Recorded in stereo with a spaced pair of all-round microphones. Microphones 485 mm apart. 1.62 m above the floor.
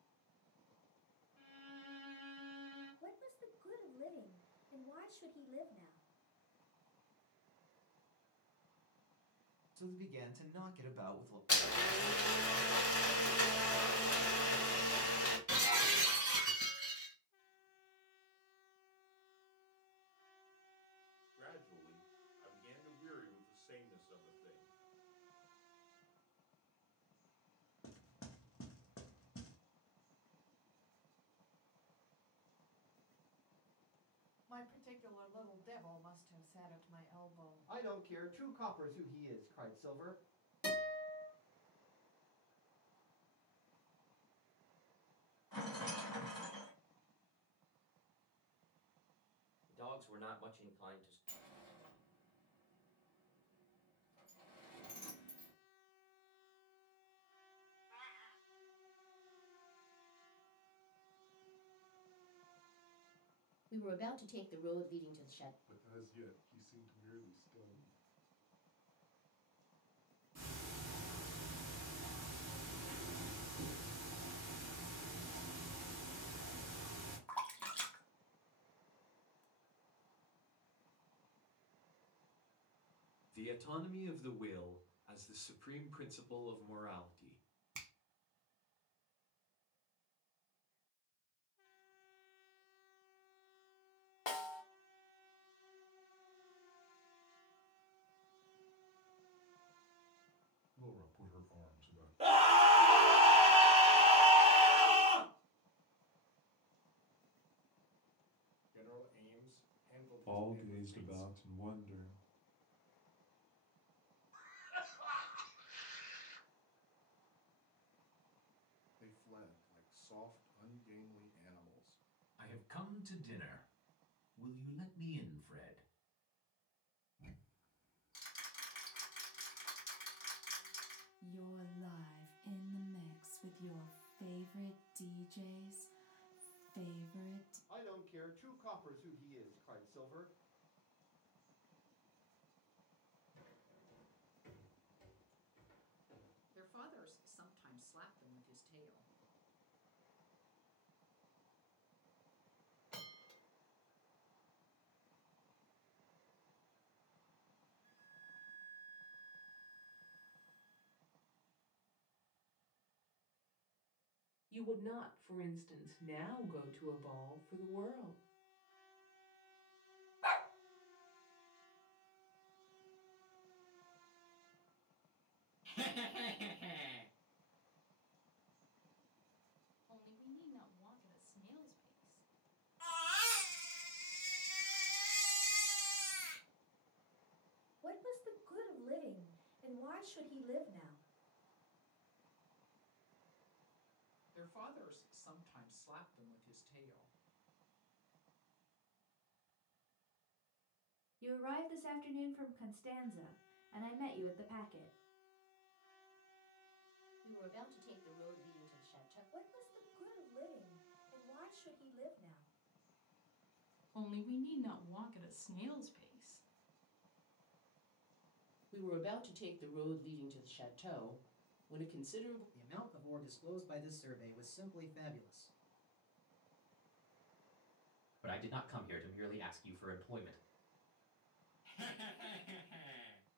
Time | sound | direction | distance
1.4 | a violin | 35° left (ahead or behind) | 1.5 m
3.0 | a woman speaking | 20° left (ahead or behind) | 0.9 m
9.8 | a man speaking | 45° right (ahead or behind) | 0.7 m
11.5 | a blender | 30° left (ahead or behind) | 0.7 m
15.5 | breaking glass | 40° right (ahead or behind) | 1.6 m
21.4 | a man speaking | 20° left (ahead or behind) | 1.2 m
27.8 | knocking | 30° left (ahead or behind) | 0.5 m
34.5 | a woman speaking | 5° left (ahead or behind) | 1.4 m
37.7 | a man speaking | 60° left (ahead or behind) | 0.9 m
40.6 | a guitar | 45° left (ahead or behind) | 1.5 m
45.5 | a rattle | 45° left (ahead or behind) | 1.9 m
49.7 | a man speaking | 15° left (ahead or behind) | 1.2 m
51.3 | a sliding door | 10° left (ahead or behind) | 1.5 m
57.9 | a cat meowing | centre (ahead or behind) | 1.7 m
63.7 | a woman speaking | 20° left (ahead or behind) | 0.7 m
65.7 | a man speaking | 60° left (ahead or behind) | 1.5 m
70.3 | ticking | 35° right (ahead or behind) | 1.3 m
77.3 | a splash | 5° left (ahead or behind) | 0.6 m
83.3 | a man speaking | 30° left (ahead or behind) | 0.9 m
87.8 | a finger snap | 40° right (ahead or behind) | 0.5 m
94.3 | a snare drum | 65° left (ahead or behind) | 0.6 m
100.8 | a man speaking | centre (ahead or behind) | 1.2 m
102.2 | a scream | 15° right (ahead or behind) | 0.5 m
108.7 | a man speaking | 50° left (ahead or behind) | 1.2 m
110.3 | a man speaking | 15° left (ahead or behind) | 0.8 m
114.3 | a cough | 15° left (ahead or behind) | 1.3 m
119.0 | a man speaking | 20° left (ahead or behind) | 0.7 m
122.4 | a man speaking | 15° left (ahead or behind) | 1.4 m
127.2 | ticking | 40° left (ahead or behind) | 1.4 m
131.2 | a woman speaking | 5° left (ahead or behind) | 1.5 m
137.7 | a man speaking | 15° left (ahead or behind) | 1.1 m
143.3 | footsteps | 30° left (ahead or behind) | 2.0 m
146.6 | a woman speaking | 30° right (ahead or behind) | 0.7 m
152.9 | a bell | centre (ahead or behind) | 1.1 m
157.8 | a flute | 40° right (ahead or behind) | 0.9 m
164.5 | a woman speaking | 15° left (ahead or behind) | 1.2 m
170.2 | a dog barking | 40° left (ahead or behind) | 1.6 m
175.7 | laughter | 15° left (ahead or behind) | 1.2 m
179.9 | a woman speaking | 55° left (ahead or behind) | 0.7 m
182.8 | a baby crying | 40° left (ahead or behind) | 1.4 m
187.8 | a woman speaking | centre (ahead or behind) | 1.1 m
194.3 | a woman speaking | 50° left (ahead or behind) | 1.3 m
201.2 | a woman speaking | 35° right (ahead or behind) | 0.7 m
207.2 | a woman speaking | 45° left (ahead or behind) | 1.1 m
209.3 | a woman speaking | 75° right (ahead or behind) | 1.0 m
213.9 | a woman speaking | 50° left (ahead or behind) | 0.8 m
218.7 | a woman speaking | 10° left (ahead or behind) | 1.1 m
222.5 | a man speaking | 20° left (ahead or behind) | 0.9 m
228.2 | a man speaking | 55° left (ahead or behind) | 0.8 m
231.7 | laughter | 60° left (ahead or behind) | 1.5 m